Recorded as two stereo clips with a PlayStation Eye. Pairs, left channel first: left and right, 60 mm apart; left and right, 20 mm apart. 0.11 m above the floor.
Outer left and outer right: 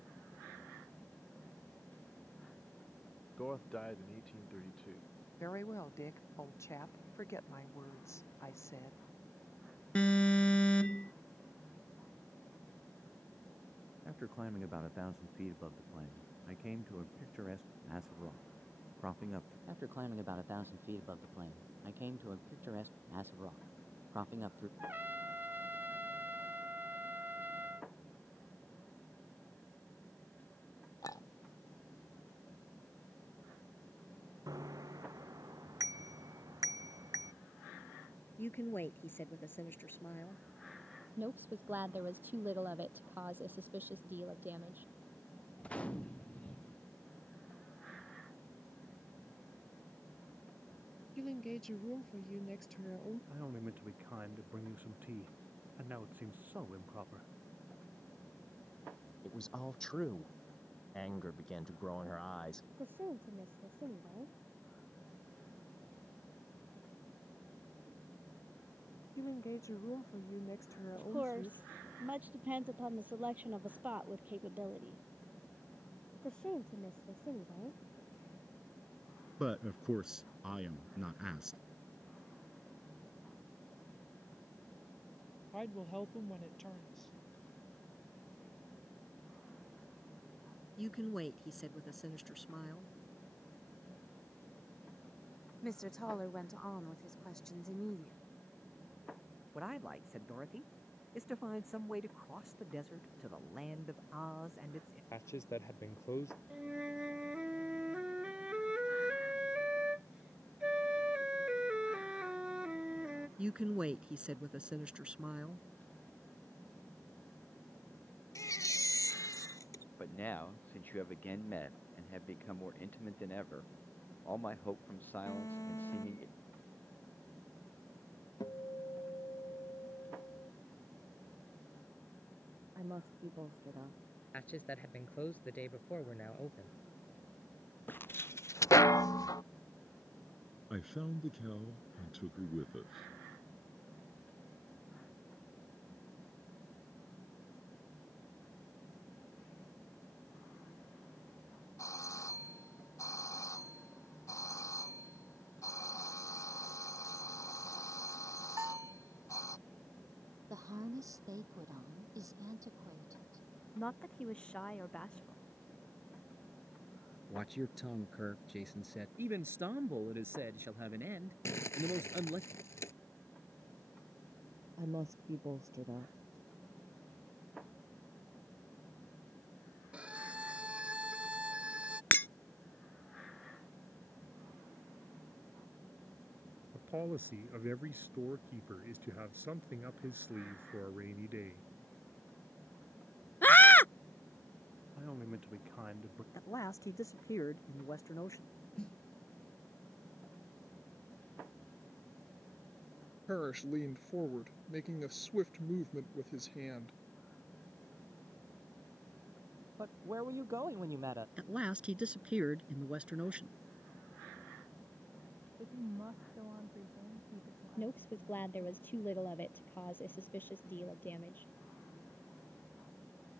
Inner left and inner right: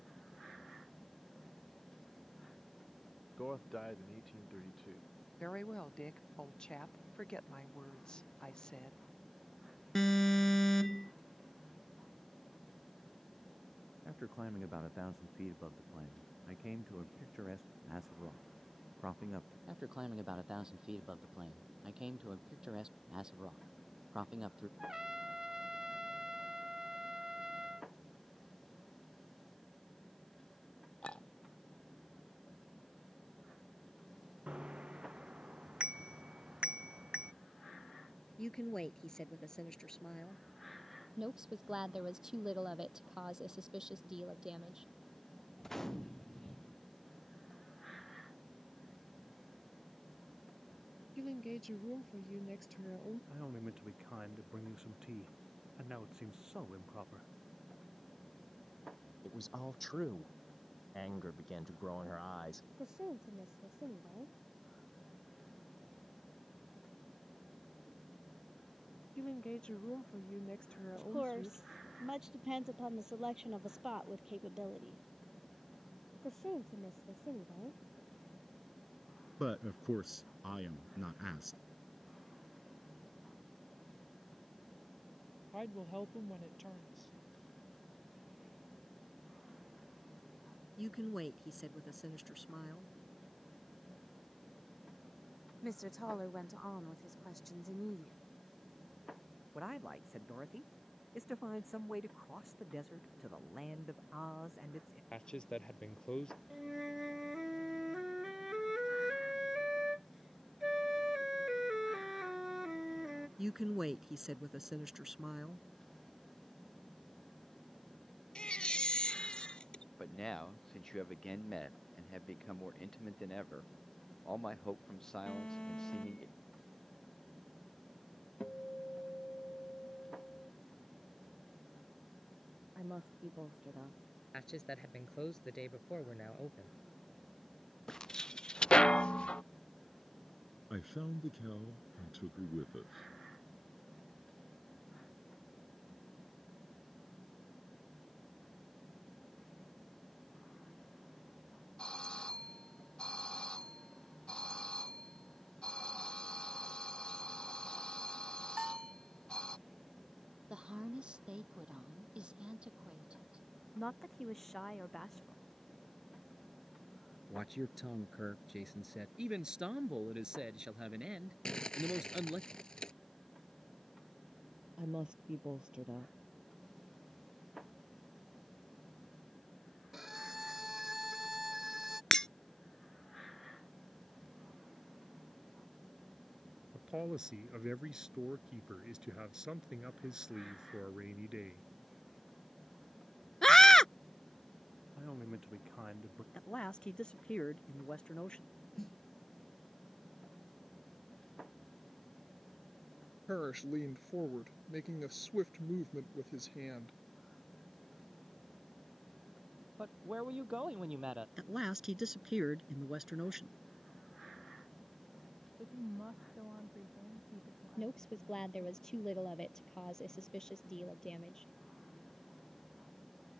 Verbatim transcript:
Goethe died in eighteen thirty-two. Very well, Dick, old chap. Forget my words, I said. After climbing about a thousand feet above the plain, I came to a picturesque mass of rock, cropping up. After climbing about a thousand feet above the plain, I came to a picturesque mass of rock, cropping up through. You can wait, he said with a sinister smile. Noakes was glad there was too little of it to cause a suspicious deal of damage. You'll engage a room for you next to your own. I only meant to be kind to bring you some tea, and now it seems so improper. It was all true. Anger began to grow in her eyes. It's a shame to miss this anyway. You engage a room for you next to her own. Of course, much depends upon the selection of a spot with capabilities. It's a shame to miss this anyway. But, of course, I am not asked. Hyde will help him when it turns. You can wait, he said with a sinister smile. Mister Toller went on with his questions immediately. What I'd like, said Dorothy, is to find some way to cross the desert to the land of Oz and its hatches that had been closed. You can wait, he said with a sinister smile. But now, since you have again met and have become more intimate than ever, all my hope from silence and seeming I must be bolstered up. Hatches that had been closed the day before were now open. I found the cow and took her with us. The harness they put on is antiquated. Not that he was shy or bashful. Watch your tongue, Kirk, Jason said. Even Stomble, it is said, shall have an end. And the most unlikely... I must be bolstered up. The policy of every storekeeper is to have something up his sleeve for a rainy day. Ah! I only meant to be kind. To At last, he disappeared in the Western Ocean. Parrish leaned forward, making a swift movement with his hand. But where were you going when you met us? At last, he disappeared in the Western Ocean. If you must go on briefing, keep it quiet. Noakes was glad there was too little of it to cause a suspicious deal of damage.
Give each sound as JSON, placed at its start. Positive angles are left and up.
{"t": 3.4, "sound": "a man speaking", "side_deg": 10}
{"t": 5.4, "sound": "a woman speaking", "side_deg": 50}
{"t": 9.9, "sound": "an alarm", "side_deg": 20}
{"t": 14.1, "sound": "a man speaking", "side_deg": -10}
{"t": 19.7, "sound": "a man speaking", "side_deg": -40}
{"t": 24.8, "sound": "a trumpet", "side_deg": -30}
{"t": 31.0, "sound": "a clink", "side_deg": 70}
{"t": 34.5, "sound": "a bicycle bell", "side_deg": -80}
{"t": 38.4, "sound": "a woman speaking", "side_deg": 35}
{"t": 41.2, "sound": "a woman speaking", "side_deg": -35}
{"t": 45.6, "sound": "a gunshot", "side_deg": 20}
{"t": 51.2, "sound": "a woman speaking", "side_deg": 5}
{"t": 53.3, "sound": "a man speaking", "side_deg": -30}
{"t": 59.2, "sound": "a man speaking", "side_deg": 10}
{"t": 62.7, "sound": "a woman speaking", "side_deg": -35}
{"t": 69.2, "sound": "a woman speaking", "side_deg": 60}
{"t": 71.0, "sound": "a woman speaking", "side_deg": -30}
{"t": 76.2, "sound": "a woman speaking", "side_deg": 15}
{"t": 79.4, "sound": "a man speaking", "side_deg": -10}
{"t": 85.5, "sound": "a woman speaking", "side_deg": 5}
{"t": 90.8, "sound": "a woman speaking", "side_deg": 0}
{"t": 95.6, "sound": "a woman speaking", "side_deg": 10}
{"t": 99.5, "sound": "a man speaking", "side_deg": -5}
{"t": 105.1, "sound": "a man speaking", "side_deg": 55}
{"t": 106.5, "sound": "a flute", "side_deg": -15}
{"t": 113.4, "sound": "a woman speaking", "side_deg": -20}
{"t": 118.3, "sound": "a baby crying", "side_deg": 65}
{"t": 120.0, "sound": "a man speaking", "side_deg": 30}
{"t": 125.3, "sound": "an alarm", "side_deg": 65}
{"t": 128.4, "sound": "a guitar", "side_deg": 85}
{"t": 132.8, "sound": "a woman speaking", "side_deg": -55}
{"t": 134.3, "sound": "a man speaking", "side_deg": 25}
{"t": 137.9, "sound": "footsteps", "side_deg": 35}
{"t": 140.7, "sound": "a man speaking", "side_deg": -5}
{"t": 151.8, "sound": "a doorbell", "side_deg": 55}
{"t": 158.6, "sound": "a bell", "side_deg": -50}
{"t": 160.5, "sound": "a woman speaking", "side_deg": -70}
{"t": 163.8, "sound": "a woman speaking", "side_deg": 20}
{"t": 167.3, "sound": "a man speaking", "side_deg": 0}
{"t": 169.2, "sound": "a man speaking", "side_deg": -45}
{"t": 171.4, "sound": "crumpling", "side_deg": 55}
{"t": 174.8, "sound": "a woman speaking", "side_deg": -60}
{"t": 179.9, "sound": "a violin", "side_deg": -20}
{"t": 182.1, "sound": "breaking glass", "side_deg": 35}
{"t": 186.7, "sound": "a man speaking", "side_deg": -40}
{"t": 193.4, "sound": "a scream", "side_deg": 35}
{"t": 195.0, "sound": "a man speaking", "side_deg": -15}
{"t": 196.3, "sound": "a man speaking", "side_deg": 60}
{"t": 198.8, "sound": "a snare drum", "side_deg": 15}
{"t": 203.3, "sound": "a woman speaking", "side_deg": 0}
{"t": 209.8, "sound": "a man speaking", "side_deg": -55}
{"t": 211.4, "sound": "a man speaking", "side_deg": -20}
{"t": 215.6, "sound": "a woman speaking", "side_deg": -45}
{"t": 217.8, "sound": "a woman speaking", "side_deg": 35}